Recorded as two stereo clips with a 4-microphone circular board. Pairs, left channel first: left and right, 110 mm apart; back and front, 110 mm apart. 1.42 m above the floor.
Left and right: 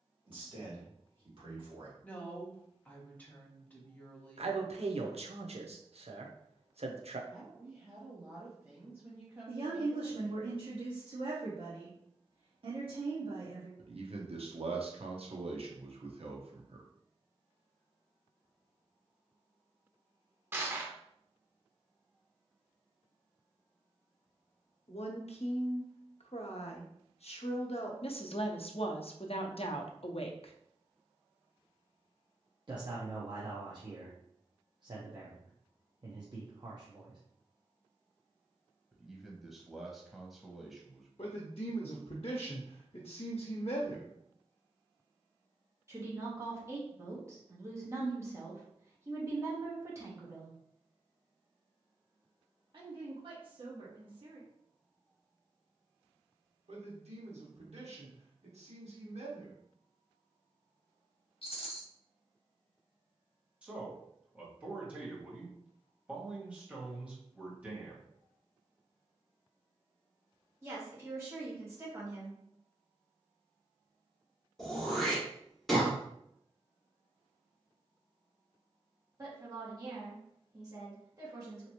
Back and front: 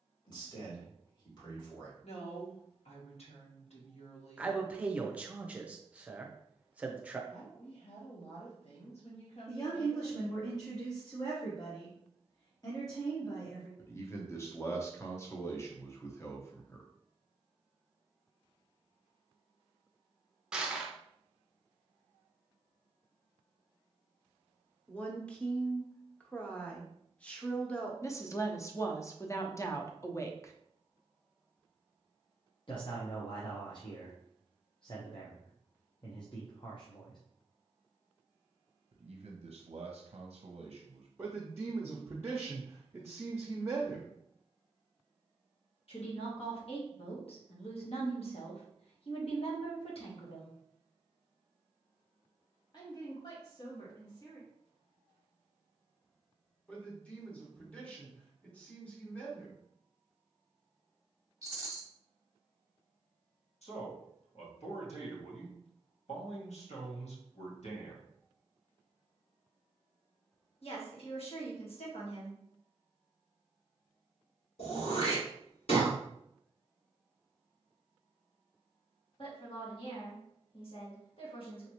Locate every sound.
0.3 s a man speaking: 130° right, 1.9 m
2.0 s a woman speaking: 165° left, 1.1 m
4.4 s a man speaking: 80° right, 0.6 m
7.3 s a woman speaking: 160° right, 0.7 m
9.5 s a woman speaking: 125° right, 0.9 m
13.8 s a man speaking: 115° right, 0.7 m
20.5 s crushing: 70° right, 0.6 m
24.9 s a woman speaking: 100° left, 0.7 m
28.0 s a woman speaking: 115° left, 0.5 m
32.7 s a man speaking: 135° right, 0.8 m
38.9 s a man speaking: 5° right, 0.6 m
41.2 s a man speaking: 65° left, 0.5 m
45.9 s a woman speaking: 155° right, 1.2 m
52.7 s a woman speaking: 130° right, 1.5 m
56.7 s a man speaking: 100° right, 1.3 m
61.4 s a rattle: 60° left, 0.7 m
63.6 s a man speaking: 170° right, 1.5 m
70.6 s a woman speaking: 155° right, 1.4 m
74.6 s throat clearing: 175° left, 1.8 m
79.2 s a woman speaking: 145° right, 1.8 m